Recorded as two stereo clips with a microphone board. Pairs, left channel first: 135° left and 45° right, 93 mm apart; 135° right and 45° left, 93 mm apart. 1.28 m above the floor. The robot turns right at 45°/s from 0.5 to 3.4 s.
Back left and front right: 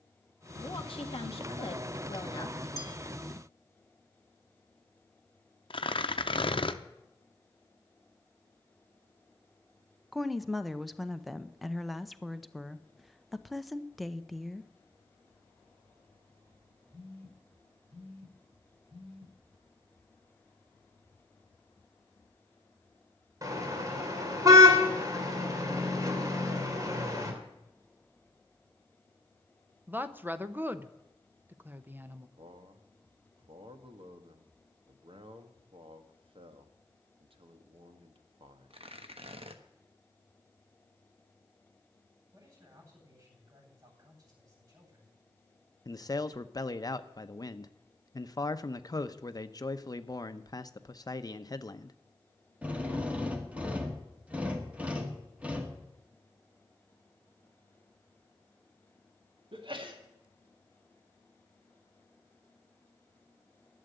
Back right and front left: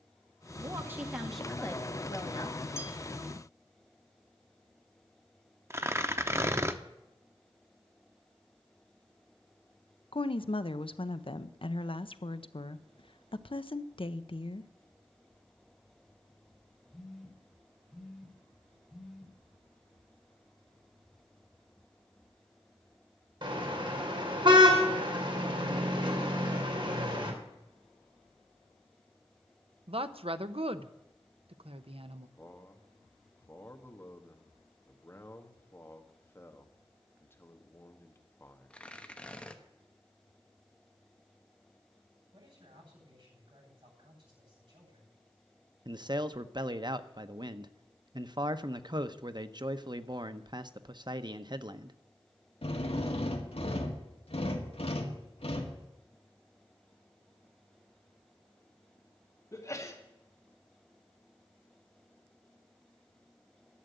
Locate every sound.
0.6 s a woman speaking: 100° left, 1.4 m; by 2.6 s 170° right, 1.4 m
2.8 s a bell: 165° left, 1.4 m; by 3.0 s 175° left, 1.4 m
5.7 s tearing paper: 105° left, 0.8 m
10.1 s a woman speaking: 135° right, 0.7 m
16.9 s a phone buzzing: 45° right, 2.5 m
23.4 s a car horn: 10° left, 2.5 m
29.9 s a woman speaking: 25° left, 0.8 m
32.4 s a man speaking: 70° right, 1.5 m
38.7 s tearing paper: 55° right, 1.2 m
42.3 s a man speaking: 10° left, 10 m
45.9 s a man speaking: 85° left, 0.8 m
52.6 s a drill: 120° right, 1.8 m
59.5 s a sneeze: 75° right, 2.0 m